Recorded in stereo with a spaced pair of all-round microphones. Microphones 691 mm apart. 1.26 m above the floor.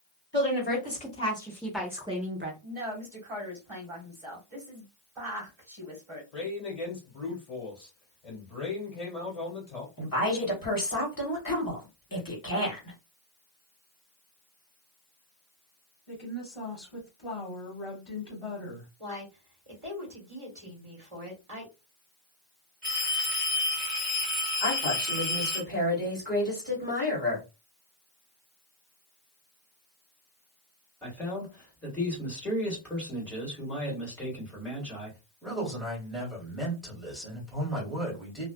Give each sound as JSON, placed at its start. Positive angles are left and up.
{"t": 0.3, "sound": "a woman speaking", "side_deg": 15, "distance_m": 1.6}
{"t": 2.6, "sound": "a woman speaking", "side_deg": -45, "distance_m": 1.4}
{"t": 6.3, "sound": "a man speaking", "side_deg": 60, "distance_m": 1.2}
{"t": 10.0, "sound": "a woman speaking", "side_deg": 30, "distance_m": 1.3}
{"t": 16.1, "sound": "a woman speaking", "side_deg": 45, "distance_m": 1.3}
{"t": 19.0, "sound": "a woman speaking", "side_deg": -45, "distance_m": 1.2}
{"t": 22.8, "sound": "a phone ringing", "side_deg": 0, "distance_m": 1.4}
{"t": 24.6, "sound": "a woman speaking", "side_deg": 15, "distance_m": 1.6}
{"t": 31.0, "sound": "a man speaking", "side_deg": 0, "distance_m": 1.5}
{"t": 35.4, "sound": "a man speaking", "side_deg": 0, "distance_m": 1.5}